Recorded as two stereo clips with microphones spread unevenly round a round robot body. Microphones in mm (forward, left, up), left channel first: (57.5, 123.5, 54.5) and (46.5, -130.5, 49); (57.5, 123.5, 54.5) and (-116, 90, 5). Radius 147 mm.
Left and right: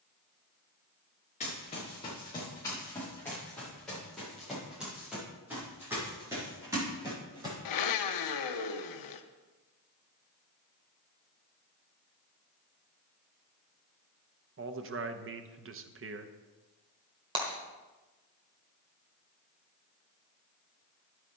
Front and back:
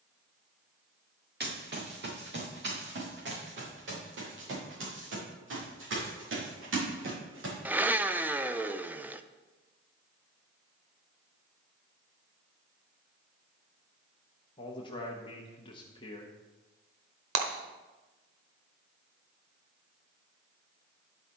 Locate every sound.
1.4 s running footsteps: 155° left, 4 m; by 7.5 s 170° right, 8 m
7.7 s a blender: 105° left, 0.7 m
14.6 s a man speaking: 65° right, 1.0 m
17.4 s breaking glass: 165° right, 1.3 m